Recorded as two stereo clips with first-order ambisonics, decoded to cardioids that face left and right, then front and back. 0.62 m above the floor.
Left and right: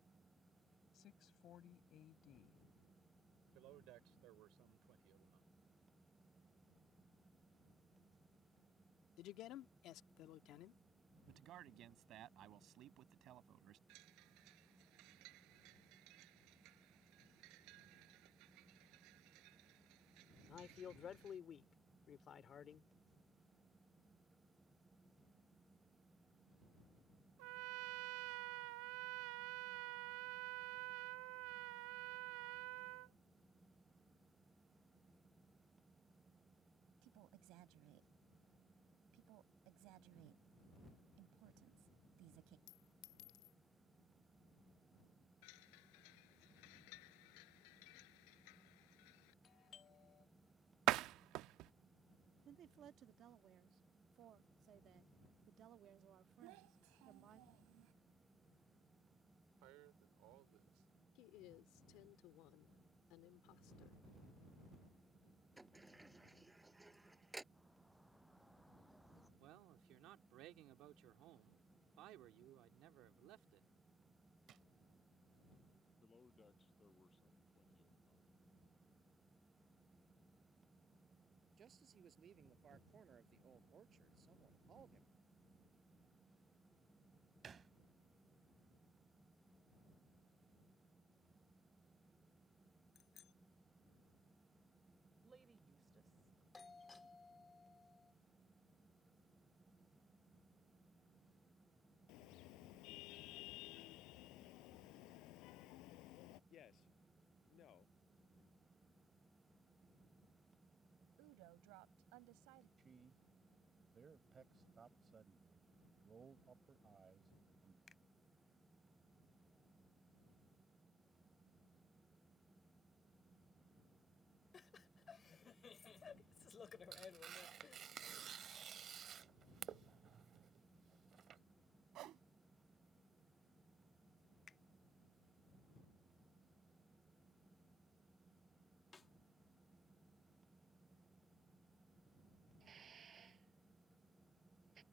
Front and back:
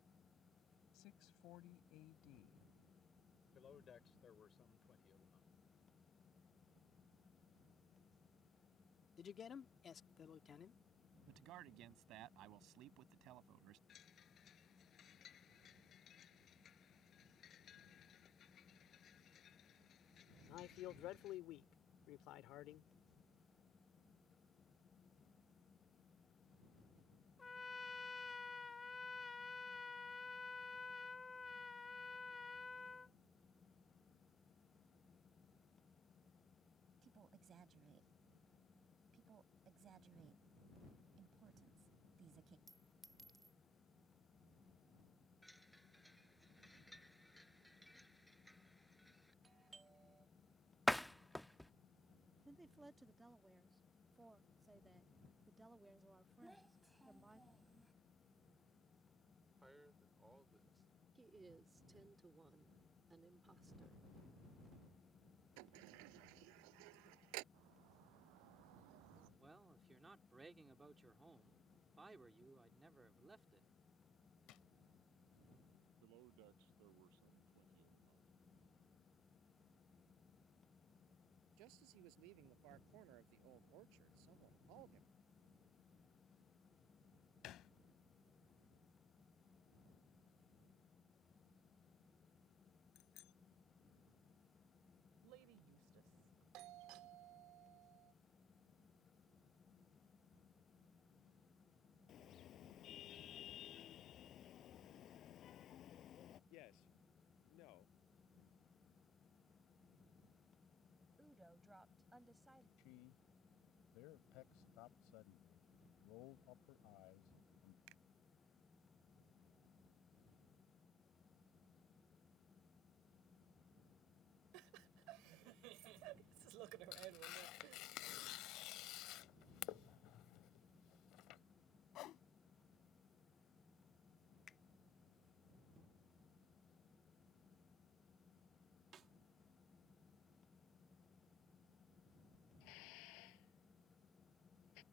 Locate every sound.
0.9 s a woman speaking: 40° left
3.5 s a man speaking: 65° right
9.2 s a man speaking: 60° left
11.3 s a man speaking: 140° right
13.9 s a chime: 60° right
20.5 s a man speaking: 30° left
27.4 s a trumpet: 80° right
37.0 s a woman speaking: 120° right
42.7 s a clink: 100° left
45.4 s a chime: 90° left
49.4 s a doorbell: 120° left
50.9 s a door slam: 90° right
52.5 s a woman speaking: 105° right
56.4 s a child speaking: 95° right
59.6 s a man speaking: 95° right
61.1 s a woman speaking: 105° left
65.6 s a sliding door: 175° right
67.5 s a bird: straight behind
69.4 s a man speaking: 105° right
74.5 s a drawer: 40° right
76.0 s a man speaking: 165° left
81.6 s a man speaking: 155° right
87.4 s a thud: 30° right
93.0 s a bicycle bell: 35° left
95.2 s a woman speaking: 160° right
96.5 s a doorbell: 165° left
102.1 s a car horn: 55° left
106.5 s a man speaking: 35° left
111.2 s a woman speaking: 95° right
112.8 s a man speaking: 20° right
117.9 s a finger snap: 160° left
124.5 s laughter: 160° left
126.9 s tearing paper: 30° right
131.9 s a whoosh: 45° right
134.5 s a finger snap: 45° left
138.9 s a snare drum: 150° left
142.6 s dishes clattering: 25° right